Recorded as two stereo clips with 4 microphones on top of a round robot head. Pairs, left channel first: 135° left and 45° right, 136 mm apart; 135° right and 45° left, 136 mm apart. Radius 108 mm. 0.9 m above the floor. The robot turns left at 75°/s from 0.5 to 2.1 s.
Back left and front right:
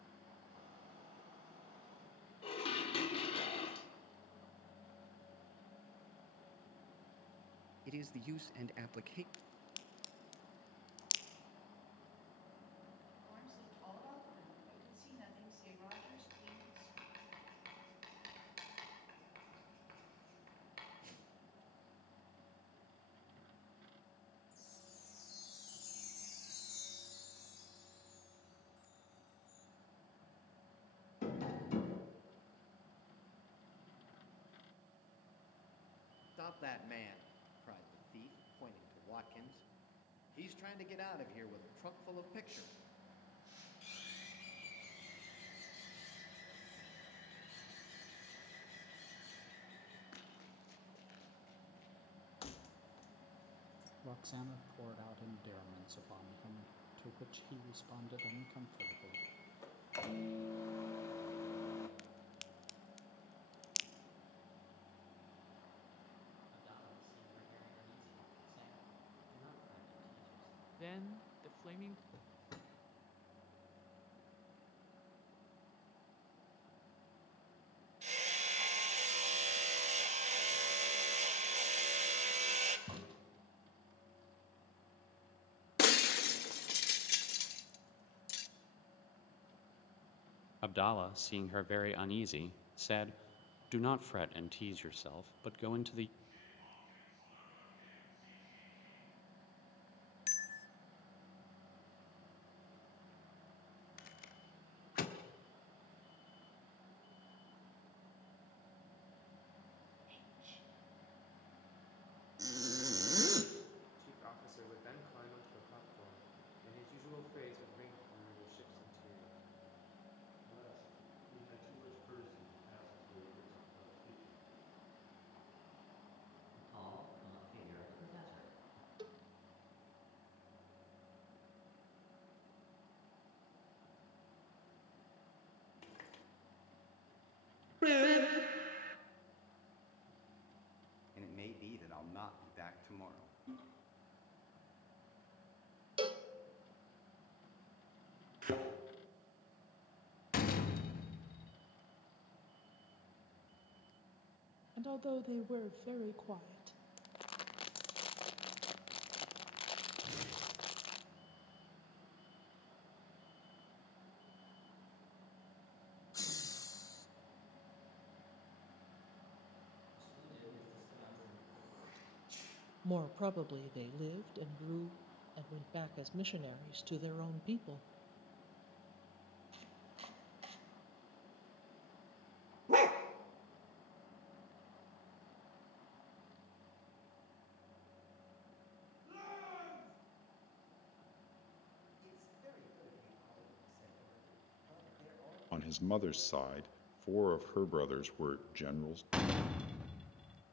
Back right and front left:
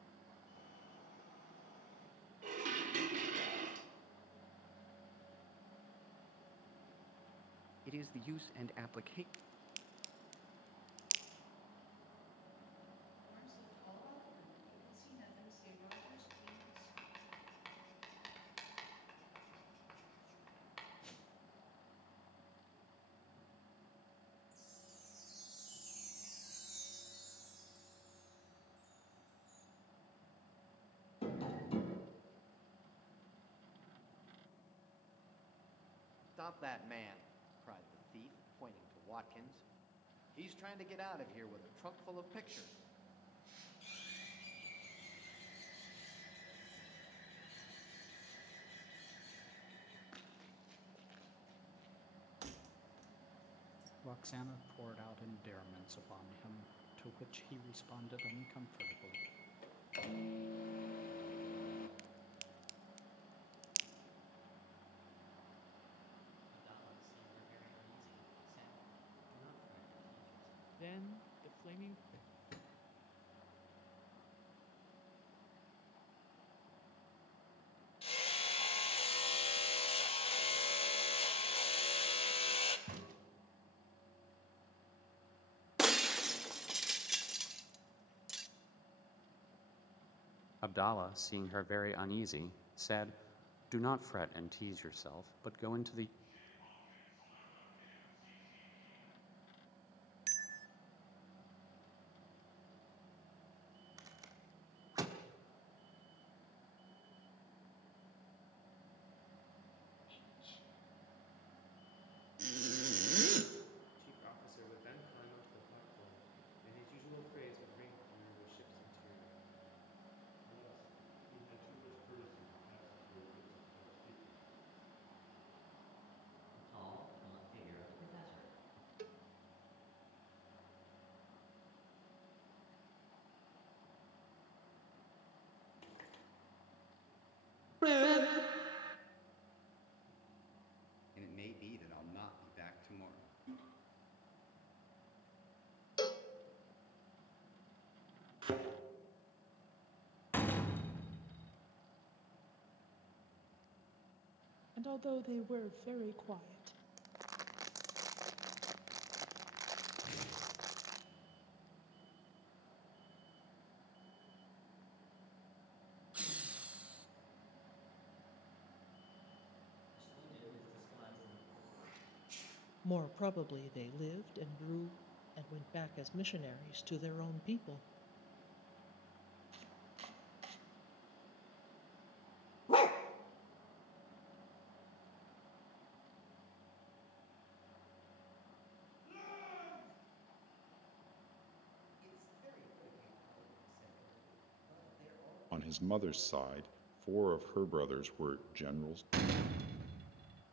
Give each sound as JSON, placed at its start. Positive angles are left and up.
{"t": 2.4, "sound": "dishes clattering", "azimuth_deg": 80, "distance_m": 1.5}
{"t": 7.9, "sound": "a man speaking", "azimuth_deg": -35, "distance_m": 0.5}
{"t": 9.3, "sound": "a crack", "azimuth_deg": 75, "distance_m": 0.9}
{"t": 13.3, "sound": "a woman speaking", "azimuth_deg": -130, "distance_m": 6.5}
{"t": 15.9, "sound": "writing", "azimuth_deg": -45, "distance_m": 5.5}
{"t": 21.0, "sound": "a whoosh", "azimuth_deg": -50, "distance_m": 2.5}
{"t": 24.5, "sound": "a chime", "azimuth_deg": 135, "distance_m": 5.0}
{"t": 31.2, "sound": "tapping", "azimuth_deg": 175, "distance_m": 3.0}
{"t": 36.4, "sound": "a man speaking", "azimuth_deg": 130, "distance_m": 1.7}
{"t": 42.4, "sound": "a whoosh", "azimuth_deg": 20, "distance_m": 7.0}
{"t": 43.8, "sound": "a bird", "azimuth_deg": 180, "distance_m": 5.5}
{"t": 50.1, "sound": "running footsteps", "azimuth_deg": 140, "distance_m": 4.0}
{"t": 52.4, "sound": "keys jangling", "azimuth_deg": 85, "distance_m": 0.9}
{"t": 54.0, "sound": "a man speaking", "azimuth_deg": -55, "distance_m": 1.0}
{"t": 58.2, "sound": "a microwave", "azimuth_deg": -155, "distance_m": 1.8}
{"t": 62.0, "sound": "a crack", "azimuth_deg": 45, "distance_m": 0.6}
{"t": 66.5, "sound": "a man speaking", "azimuth_deg": 10, "distance_m": 5.0}
{"t": 70.8, "sound": "a woman speaking", "azimuth_deg": -140, "distance_m": 0.7}
{"t": 72.1, "sound": "a drawer", "azimuth_deg": -160, "distance_m": 1.6}
{"t": 78.0, "sound": "hammering", "azimuth_deg": -85, "distance_m": 1.4}
{"t": 82.9, "sound": "a crack", "azimuth_deg": 10, "distance_m": 2.0}
{"t": 85.8, "sound": "breaking glass", "azimuth_deg": 135, "distance_m": 0.8}
{"t": 90.6, "sound": "a man speaking", "azimuth_deg": 165, "distance_m": 0.7}
{"t": 96.2, "sound": "whispering", "azimuth_deg": -85, "distance_m": 7.5}
{"t": 100.3, "sound": "a bell", "azimuth_deg": 90, "distance_m": 0.7}
{"t": 104.0, "sound": "a rattle", "azimuth_deg": 115, "distance_m": 1.6}
{"t": 110.1, "sound": "whispering", "azimuth_deg": -80, "distance_m": 3.0}
{"t": 112.4, "sound": "a zipper", "azimuth_deg": 20, "distance_m": 1.3}
{"t": 114.0, "sound": "a man speaking", "azimuth_deg": -155, "distance_m": 2.5}
{"t": 120.4, "sound": "a man speaking", "azimuth_deg": -165, "distance_m": 9.0}
{"t": 126.5, "sound": "a man speaking", "azimuth_deg": 0, "distance_m": 8.5}
{"t": 129.0, "sound": "a cowbell", "azimuth_deg": 15, "distance_m": 0.5}
{"t": 135.8, "sound": "a running tap", "azimuth_deg": 180, "distance_m": 1.9}
{"t": 137.8, "sound": "singing", "azimuth_deg": -15, "distance_m": 0.8}
{"t": 141.2, "sound": "a man speaking", "azimuth_deg": -150, "distance_m": 2.0}
{"t": 143.5, "sound": "a toilet flushing", "azimuth_deg": 15, "distance_m": 7.0}
{"t": 146.0, "sound": "a cowbell", "azimuth_deg": -85, "distance_m": 1.1}
{"t": 148.4, "sound": "a thud", "azimuth_deg": -10, "distance_m": 2.0}
{"t": 150.3, "sound": "a door slam", "azimuth_deg": 150, "distance_m": 1.3}
{"t": 154.8, "sound": "a woman speaking", "azimuth_deg": 0, "distance_m": 1.0}
{"t": 157.0, "sound": "crumpling", "azimuth_deg": 105, "distance_m": 0.6}
{"t": 160.0, "sound": "a whoosh", "azimuth_deg": -110, "distance_m": 7.5}
{"t": 166.1, "sound": "laughter", "azimuth_deg": 115, "distance_m": 1.0}
{"t": 169.9, "sound": "a man speaking", "azimuth_deg": -50, "distance_m": 10.0}
{"t": 171.5, "sound": "throat clearing", "azimuth_deg": 10, "distance_m": 9.0}
{"t": 172.8, "sound": "a woman speaking", "azimuth_deg": -95, "distance_m": 0.6}
{"t": 179.5, "sound": "chopping", "azimuth_deg": 0, "distance_m": 1.5}
{"t": 182.7, "sound": "a dog barking", "azimuth_deg": -80, "distance_m": 0.7}
{"t": 189.0, "sound": "a shout", "azimuth_deg": -105, "distance_m": 9.0}
{"t": 192.0, "sound": "a man speaking", "azimuth_deg": 20, "distance_m": 6.5}
{"t": 195.5, "sound": "a man speaking", "azimuth_deg": 90, "distance_m": 0.7}
{"t": 199.1, "sound": "a door slam", "azimuth_deg": 40, "distance_m": 0.9}